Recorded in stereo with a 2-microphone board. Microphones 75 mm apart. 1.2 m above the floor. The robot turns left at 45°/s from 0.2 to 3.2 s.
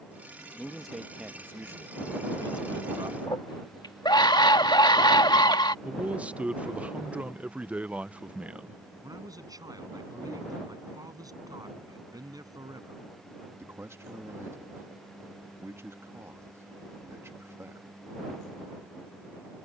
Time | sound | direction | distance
0.5 | a man speaking | 15° left | ?
3.3 | a scream | 80° left | ?
5.8 | a man speaking | 15° right (ahead or behind) | ?
9.0 | a man speaking | 55° right (ahead or behind) | ?
13.6 | a man speaking | 35° right (ahead or behind) | ?